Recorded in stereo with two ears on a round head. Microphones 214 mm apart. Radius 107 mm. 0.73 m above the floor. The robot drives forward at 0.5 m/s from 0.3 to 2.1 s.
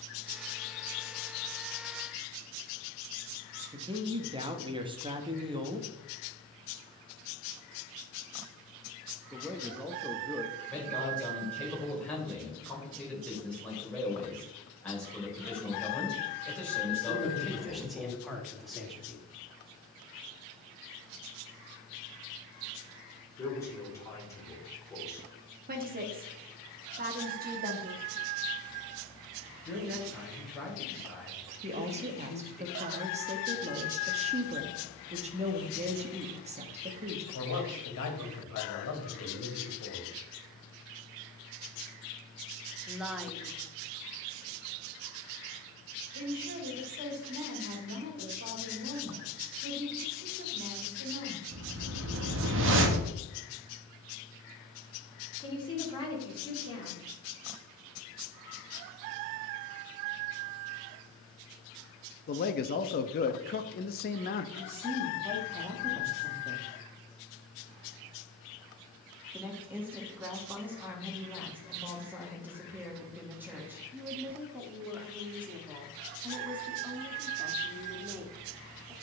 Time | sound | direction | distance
3.7 | a man speaking | 20° right (ahead or behind) | 0.7 m
9.3 | a man speaking | 5° right (ahead or behind) | 0.6 m
10.7 | a man speaking | 5° left (ahead or behind) | 2.5 m
17.1 | a man speaking | centre (ahead or behind) | 1.5 m
23.4 | a man speaking | 10° left (ahead or behind) | 2.5 m
25.7 | a woman speaking | 40° right (ahead or behind) | 1.2 m
29.6 | a man speaking | centre (ahead or behind) | 3 m
31.6 | a woman speaking | 25° right (ahead or behind) | 0.9 m
37.3 | a man speaking | 60° left (ahead or behind) | 1.7 m
42.9 | a woman speaking | centre (ahead or behind) | 0.7 m
46.1 | a woman speaking | 50° right (ahead or behind) | 2 m
51.5 | a whoosh | 55° right (ahead or behind) | 0.9 m
55.4 | a woman speaking | 20° left (ahead or behind) | 2.5 m
62.3 | a man speaking | 40° left (ahead or behind) | 0.6 m
64.5 | a woman speaking | 10° right (ahead or behind) | 1.1 m
69.3 | a woman speaking | 10° right (ahead or behind) | 1.4 m
73.9 | a woman speaking | 5° right (ahead or behind) | 1.2 m